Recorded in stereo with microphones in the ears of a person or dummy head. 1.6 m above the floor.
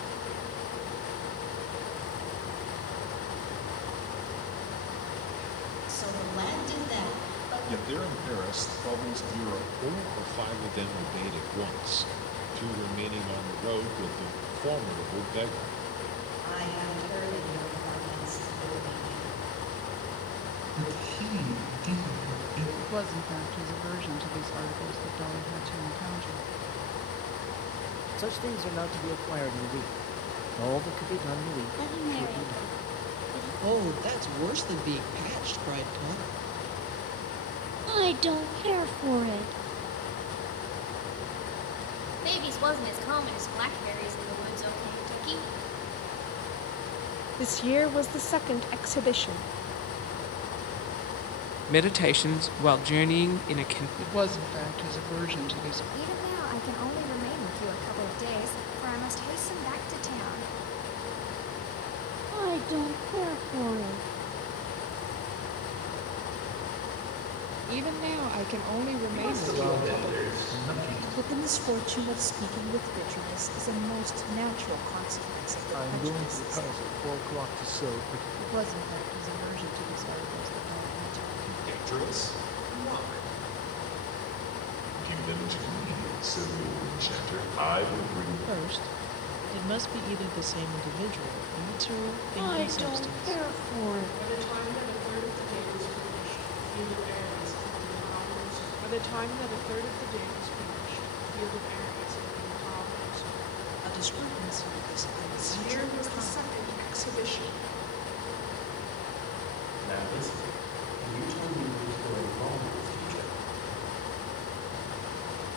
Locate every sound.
5.9 s a woman speaking: 65° left (ahead or behind), 9.5 m; by 7.6 s 55° left (ahead or behind), 10 m
7.7 s a man speaking: 5° left (ahead or behind), 2.5 m
9.8 s a man speaking: 40° right (ahead or behind), 1.6 m
16.4 s a woman speaking: 40° left (ahead or behind), 9 m
20.8 s a man speaking: 35° right (ahead or behind), 9.5 m
22.8 s a woman speaking: 5° right (ahead or behind), 0.9 m
28.2 s a man speaking: 20° left (ahead or behind), 0.8 m
31.8 s a woman speaking: 30° left (ahead or behind), 1.1 m
33.6 s a woman speaking: 50° right (ahead or behind), 1.6 m
37.9 s a woman speaking: 35° right (ahead or behind), 0.6 m
42.2 s a woman speaking: 85° left, 3 m
47.4 s a woman speaking: 35° left (ahead or behind), 0.5 m
51.7 s a woman speaking: 55° left (ahead or behind), 0.8 m
54.0 s a woman speaking: 5° left (ahead or behind), 2.5 m
55.9 s a woman speaking: 70° left (ahead or behind), 1.5 m
62.3 s a woman speaking: 15° right (ahead or behind), 0.6 m
67.7 s a woman speaking: 40° right (ahead or behind), 0.6 m
69.1 s a man speaking: 15° right (ahead or behind), 6.5 m
71.2 s a woman speaking: 40° right (ahead or behind), 2 m
75.7 s a man speaking: 5° right (ahead or behind), 0.8 m
78.4 s a woman speaking: 45° right (ahead or behind), 1.7 m
81.7 s a man speaking: 65° left (ahead or behind), 4.5 m
85.0 s a man speaking: 25° left (ahead or behind), 6.5 m
88.5 s a woman speaking: 40° right (ahead or behind), 1.1 m
92.4 s a woman speaking: 10° left (ahead or behind), 2.5 m
94.2 s a woman speaking: 45° left (ahead or behind), 9.5 m
98.8 s a woman speaking: 15° left (ahead or behind), 3 m
103.8 s a woman speaking: 85° left, 2.5 m
105.3 s a woman speaking: 80° left, 6 m
109.8 s a woman speaking: 50° left (ahead or behind), 8 m